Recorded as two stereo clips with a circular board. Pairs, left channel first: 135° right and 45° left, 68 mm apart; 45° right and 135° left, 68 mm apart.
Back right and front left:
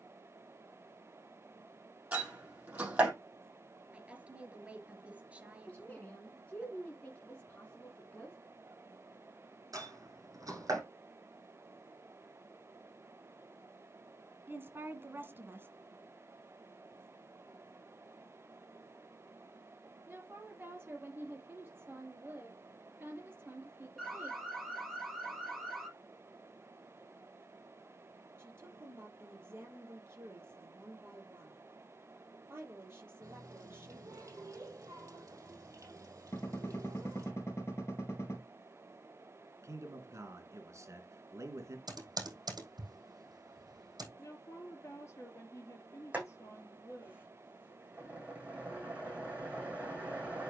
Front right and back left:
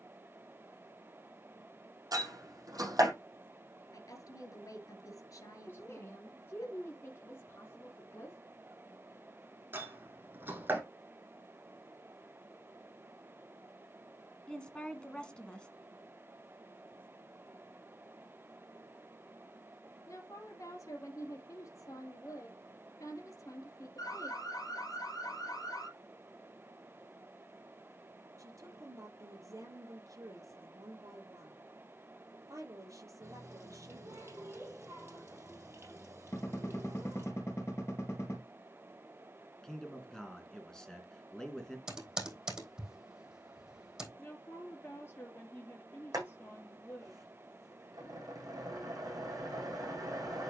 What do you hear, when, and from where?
2.1 s a door slam: 110° left, 4.5 m
3.9 s a woman speaking: 25° right, 3.5 m
5.7 s a woman speaking: 80° right, 1.8 m
9.7 s a door slam: 75° left, 6 m
14.5 s a woman speaking: 20° left, 1.5 m
20.1 s a woman speaking: 20° right, 2.5 m
24.0 s an alarm: 50° right, 3.5 m
28.4 s a woman speaking: 95° left, 4.5 m
33.2 s a running tap: 85° left, 4 m
36.3 s a gunshot: 90° right, 3 m
39.6 s a man speaking: 35° left, 2.5 m
41.9 s typing on a keyboard: 55° left, 3.5 m
44.2 s a woman speaking: 95° right, 3.5 m
46.1 s boiling: 110° left, 6 m